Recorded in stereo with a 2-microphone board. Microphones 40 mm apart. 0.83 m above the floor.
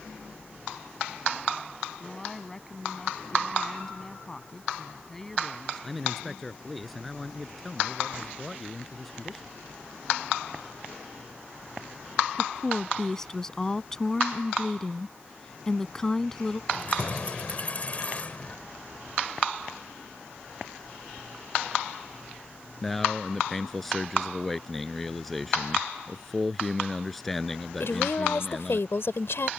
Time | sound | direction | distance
2.0 | a woman speaking | 10° left (ahead or behind) | ?
5.8 | a man speaking | centre (ahead or behind) | ?
12.4 | a woman speaking | 10° left (ahead or behind) | ?
16.7 | keys jangling | 35° left (ahead or behind) | ?
22.8 | a man speaking | 5° left (ahead or behind) | ?
27.8 | a woman speaking | 65° left (ahead or behind) | ?